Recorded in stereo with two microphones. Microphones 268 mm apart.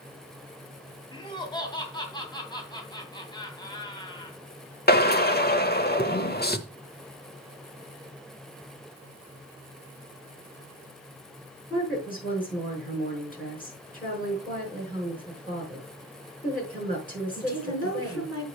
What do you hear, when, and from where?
1.1 s laughter: 15° left (ahead or behind), 2.5 m
4.9 s a drill: 35° left (ahead or behind), 0.9 m
11.7 s a woman speaking: 30° left (ahead or behind), 5.5 m
17.4 s a woman speaking: 55° left (ahead or behind), 3.5 m